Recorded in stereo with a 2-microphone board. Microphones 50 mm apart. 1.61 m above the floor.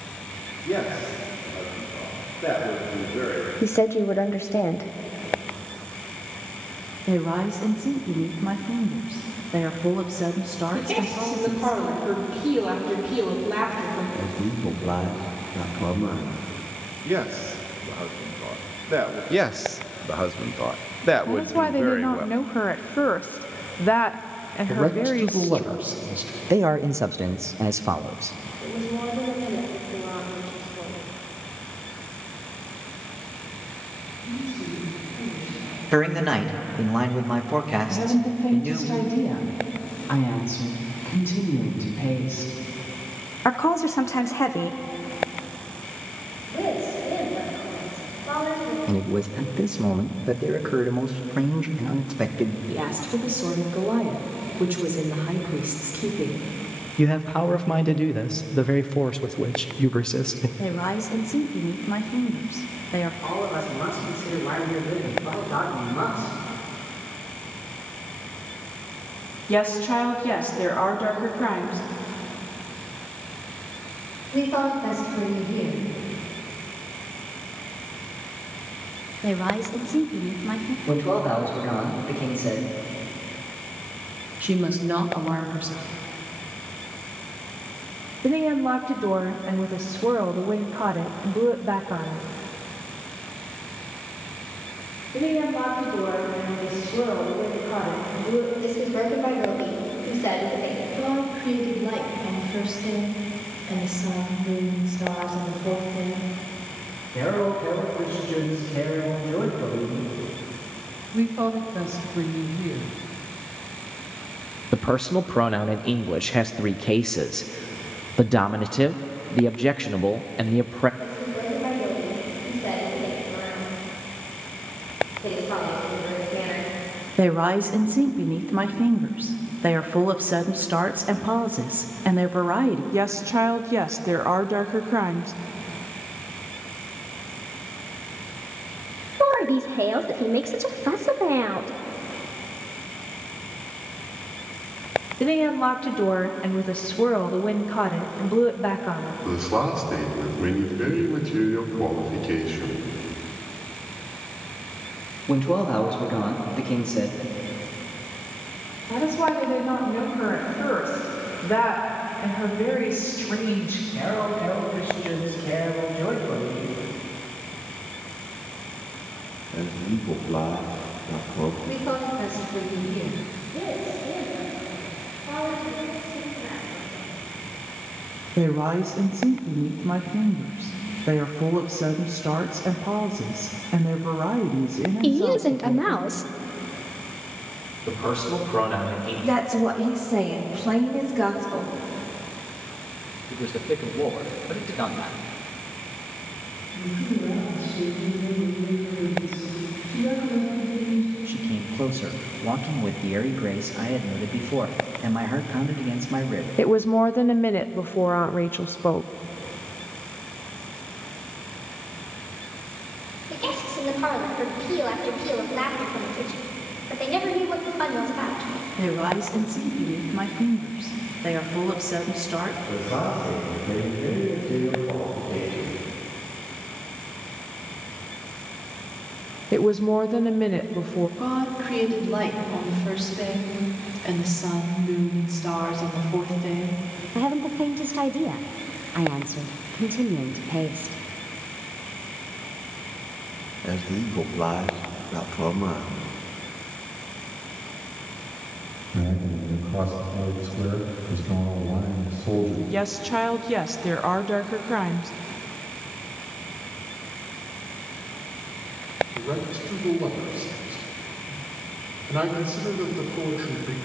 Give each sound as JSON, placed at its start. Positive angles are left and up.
{"t": 0.7, "sound": "a man speaking", "side_deg": 60, "distance_m": 3.0}
{"t": 3.6, "sound": "a woman speaking", "side_deg": 65, "distance_m": 1.0}
{"t": 7.1, "sound": "a woman speaking", "side_deg": -20, "distance_m": 1.1}
{"t": 10.7, "sound": "a woman speaking", "side_deg": -10, "distance_m": 4.0}
{"t": 14.2, "sound": "a man speaking", "side_deg": 10, "distance_m": 1.5}
{"t": 17.1, "sound": "a man speaking", "side_deg": -60, "distance_m": 1.5}
{"t": 19.3, "sound": "a man speaking", "side_deg": 0, "distance_m": 0.6}
{"t": 21.3, "sound": "a woman speaking", "side_deg": 35, "distance_m": 0.6}
{"t": 24.7, "sound": "a man speaking", "side_deg": -40, "distance_m": 1.4}
{"t": 26.5, "sound": "a man speaking", "side_deg": -80, "distance_m": 0.6}
{"t": 28.6, "sound": "a woman speaking", "side_deg": -15, "distance_m": 4.5}
{"t": 34.2, "sound": "a woman speaking", "side_deg": 75, "distance_m": 6.5}
{"t": 35.9, "sound": "a man speaking", "side_deg": -10, "distance_m": 1.9}
{"t": 37.9, "sound": "a woman speaking", "side_deg": 55, "distance_m": 3.5}
{"t": 43.5, "sound": "a woman speaking", "side_deg": 85, "distance_m": 1.1}
{"t": 46.5, "sound": "a woman speaking", "side_deg": 65, "distance_m": 7.5}
{"t": 48.9, "sound": "a man speaking", "side_deg": -20, "distance_m": 1.4}
{"t": 52.7, "sound": "a woman speaking", "side_deg": -40, "distance_m": 2.5}
{"t": 57.0, "sound": "a man speaking", "side_deg": 15, "distance_m": 0.9}
{"t": 60.6, "sound": "a woman speaking", "side_deg": 80, "distance_m": 1.2}
{"t": 63.2, "sound": "a man speaking", "side_deg": 60, "distance_m": 6.0}
{"t": 69.5, "sound": "a woman speaking", "side_deg": 40, "distance_m": 2.5}
{"t": 74.3, "sound": "a woman speaking", "side_deg": 80, "distance_m": 8.5}
{"t": 79.2, "sound": "a woman speaking", "side_deg": 0, "distance_m": 1.1}
{"t": 80.9, "sound": "a man speaking", "side_deg": 45, "distance_m": 5.0}
{"t": 84.4, "sound": "a woman speaking", "side_deg": -35, "distance_m": 1.8}
{"t": 88.2, "sound": "a woman speaking", "side_deg": -75, "distance_m": 1.0}
{"t": 95.1, "sound": "a woman speaking", "side_deg": 80, "distance_m": 4.5}
{"t": 98.6, "sound": "a woman speaking", "side_deg": 75, "distance_m": 7.5}
{"t": 101.0, "sound": "a woman speaking", "side_deg": -15, "distance_m": 7.5}
{"t": 107.1, "sound": "a man speaking", "side_deg": 60, "distance_m": 4.0}
{"t": 111.1, "sound": "a woman speaking", "side_deg": -65, "distance_m": 2.0}
{"t": 114.7, "sound": "a man speaking", "side_deg": 10, "distance_m": 0.5}
{"t": 121.0, "sound": "a woman speaking", "side_deg": 75, "distance_m": 6.5}
{"t": 127.2, "sound": "a woman speaking", "side_deg": -40, "distance_m": 1.0}
{"t": 132.9, "sound": "a woman speaking", "side_deg": -75, "distance_m": 0.7}
{"t": 139.2, "sound": "a woman speaking", "side_deg": -75, "distance_m": 0.8}
{"t": 145.2, "sound": "a woman speaking", "side_deg": 25, "distance_m": 1.6}
{"t": 149.2, "sound": "a man speaking", "side_deg": -10, "distance_m": 4.0}
{"t": 155.3, "sound": "a man speaking", "side_deg": 20, "distance_m": 2.5}
{"t": 158.9, "sound": "a woman speaking", "side_deg": 55, "distance_m": 4.5}
{"t": 163.9, "sound": "a man speaking", "side_deg": 40, "distance_m": 7.5}
{"t": 169.5, "sound": "a man speaking", "side_deg": 90, "distance_m": 2.0}
{"t": 171.7, "sound": "a woman speaking", "side_deg": 50, "distance_m": 4.5}
{"t": 173.5, "sound": "a woman speaking", "side_deg": 5, "distance_m": 9.0}
{"t": 178.4, "sound": "a woman speaking", "side_deg": -60, "distance_m": 0.9}
{"t": 185.0, "sound": "a woman speaking", "side_deg": 0, "distance_m": 0.8}
{"t": 187.9, "sound": "a man speaking", "side_deg": 20, "distance_m": 5.5}
{"t": 189.2, "sound": "a woman speaking", "side_deg": -10, "distance_m": 2.0}
{"t": 193.3, "sound": "a man speaking", "side_deg": 35, "distance_m": 2.0}
{"t": 196.7, "sound": "a woman speaking", "side_deg": 60, "distance_m": 8.5}
{"t": 201.2, "sound": "a man speaking", "side_deg": -55, "distance_m": 1.8}
{"t": 206.6, "sound": "a woman speaking", "side_deg": 45, "distance_m": 0.6}
{"t": 213.3, "sound": "a woman speaking", "side_deg": 15, "distance_m": 5.5}
{"t": 218.8, "sound": "a woman speaking", "side_deg": -15, "distance_m": 2.0}
{"t": 222.7, "sound": "a man speaking", "side_deg": 80, "distance_m": 8.5}
{"t": 229.5, "sound": "a woman speaking", "side_deg": 10, "distance_m": 0.6}
{"t": 231.2, "sound": "a woman speaking", "side_deg": 5, "distance_m": 3.5}
{"t": 237.2, "sound": "a woman speaking", "side_deg": -40, "distance_m": 0.9}
{"t": 243.6, "sound": "a man speaking", "side_deg": 15, "distance_m": 1.7}
{"t": 248.9, "sound": "a man speaking", "side_deg": -50, "distance_m": 2.5}
{"t": 252.7, "sound": "a woman speaking", "side_deg": -5, "distance_m": 0.8}
{"t": 259.1, "sound": "a man speaking", "side_deg": -35, "distance_m": 3.0}